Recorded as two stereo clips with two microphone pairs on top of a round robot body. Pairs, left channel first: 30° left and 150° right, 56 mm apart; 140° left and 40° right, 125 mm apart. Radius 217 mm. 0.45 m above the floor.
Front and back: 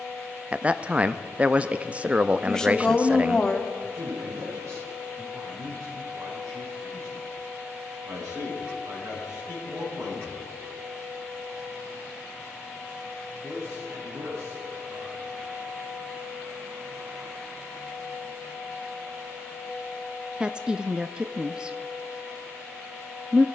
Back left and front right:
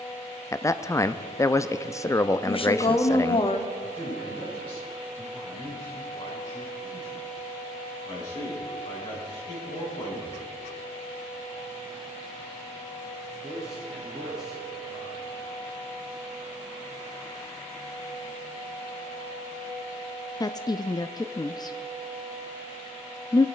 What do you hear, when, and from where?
0.5 s a man speaking: 170° left, 0.8 m
2.5 s a woman speaking: 105° left, 1.7 m
3.8 s a man speaking: 120° right, 8 m
5.3 s a man speaking: 155° right, 7 m
8.1 s a man speaking: 160° right, 7 m
13.4 s a man speaking: 130° right, 5 m
20.4 s a woman speaking: 145° left, 0.7 m